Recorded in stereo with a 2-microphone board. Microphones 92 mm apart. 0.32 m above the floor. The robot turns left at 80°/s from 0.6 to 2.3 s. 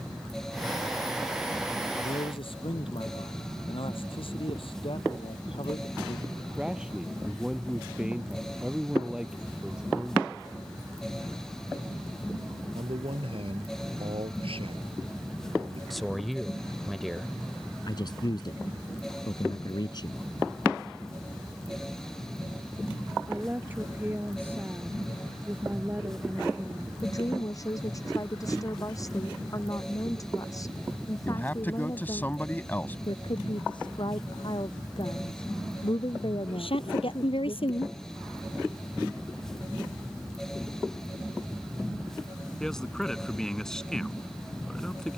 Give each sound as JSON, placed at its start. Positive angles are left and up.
{"t": 1.9, "sound": "a man speaking", "side_deg": 80}
{"t": 6.6, "sound": "a man speaking", "side_deg": -10}
{"t": 12.8, "sound": "a man speaking", "side_deg": -75}
{"t": 15.9, "sound": "a man speaking", "side_deg": 0}
{"t": 17.9, "sound": "a man speaking", "side_deg": 50}
{"t": 23.3, "sound": "a woman speaking", "side_deg": -20}
{"t": 27.0, "sound": "a woman speaking", "side_deg": 35}
{"t": 31.2, "sound": "a man speaking", "side_deg": 20}
{"t": 33.1, "sound": "a woman speaking", "side_deg": 55}
{"t": 36.5, "sound": "a woman speaking", "side_deg": 75}
{"t": 42.6, "sound": "a man speaking", "side_deg": 5}